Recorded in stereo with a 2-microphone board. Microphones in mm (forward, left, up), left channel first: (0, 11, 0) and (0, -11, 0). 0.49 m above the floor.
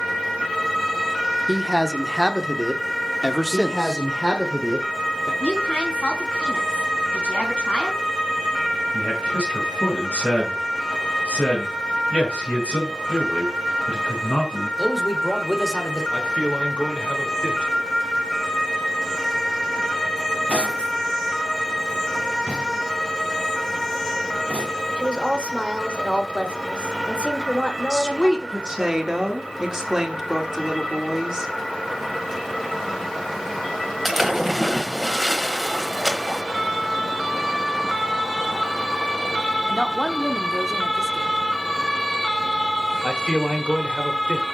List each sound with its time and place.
1.5 s a man speaking: 10° right (ahead or behind), 0.8 m
3.5 s a man speaking: 35° left (ahead or behind), 1.2 m
5.4 s a woman speaking: 80° left, 3.5 m
8.9 s a man speaking: 60° left (ahead or behind), 5 m
14.8 s a man speaking: 10° right (ahead or behind), 1.9 m
16.1 s a man speaking: 55° left (ahead or behind), 1.3 m
20.2 s cutlery clinking: 65° left (ahead or behind), 4 m
25.0 s a woman speaking: 50° right (ahead or behind), 1.3 m
27.9 s a woman speaking: 25° right (ahead or behind), 1.4 m
34.0 s a splash: centre (ahead or behind), 1.2 m
39.7 s a woman speaking: 5° left (ahead or behind), 0.8 m
43.0 s a man speaking: 40° right (ahead or behind), 1.4 m